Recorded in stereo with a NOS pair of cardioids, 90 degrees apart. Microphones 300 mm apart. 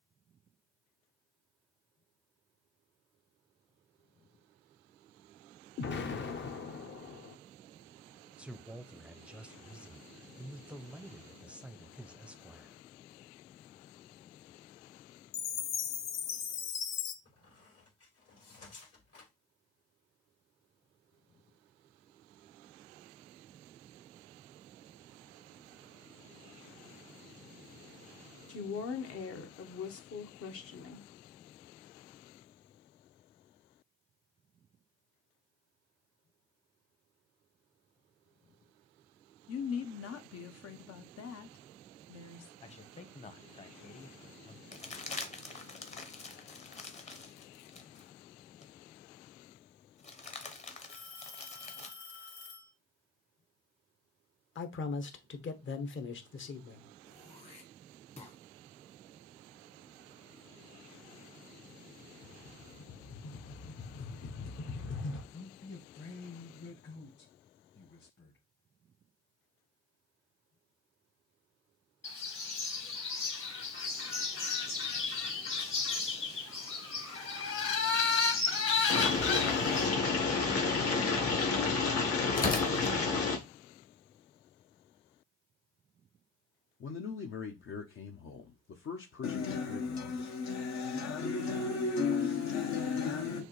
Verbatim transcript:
Sir Walter had just risen and was delighted at the sight of his esquire. She wore an air of wistful questioning. You need not be afraid about that. There's... I should think not, cried Katie. I promised to get them finished this evening. Don't be afraid, Redcoat, he whispered. When the newly married pair came home, the first person to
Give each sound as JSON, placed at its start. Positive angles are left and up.
{"t": 5.8, "sound": "an explosion", "azimuth_deg": 40, "distance_m": 0.8}
{"t": 8.4, "sound": "a man speaking", "azimuth_deg": -5, "distance_m": 0.6}
{"t": 15.3, "sound": "a chime", "azimuth_deg": 65, "distance_m": 0.7}
{"t": 17.2, "sound": "a squeak", "azimuth_deg": 55, "distance_m": 2.5}
{"t": 28.5, "sound": "a woman speaking", "azimuth_deg": 55, "distance_m": 1.2}
{"t": 39.5, "sound": "a woman speaking", "azimuth_deg": 60, "distance_m": 0.9}
{"t": 42.6, "sound": "a man speaking", "azimuth_deg": 25, "distance_m": 1.0}
{"t": 44.7, "sound": "crumpling", "azimuth_deg": 25, "distance_m": 0.9}
{"t": 50.9, "sound": "a phone ringing", "azimuth_deg": 55, "distance_m": 2.5}
{"t": 54.5, "sound": "a man speaking", "azimuth_deg": 45, "distance_m": 1.1}
{"t": 57.1, "sound": "throat clearing", "azimuth_deg": 25, "distance_m": 1.1}
{"t": 62.2, "sound": "a rattle", "azimuth_deg": 45, "distance_m": 1.0}
{"t": 65.3, "sound": "a man speaking", "azimuth_deg": 40, "distance_m": 1.5}
{"t": 72.0, "sound": "a bird", "azimuth_deg": 45, "distance_m": 1.9}
{"t": 78.9, "sound": "boiling", "azimuth_deg": 55, "distance_m": 1.6}
{"t": 82.4, "sound": "tearing paper", "azimuth_deg": 30, "distance_m": 1.0}
{"t": 86.8, "sound": "a man speaking", "azimuth_deg": 45, "distance_m": 0.7}
{"t": 89.2, "sound": "a guitar", "azimuth_deg": 65, "distance_m": 1.2}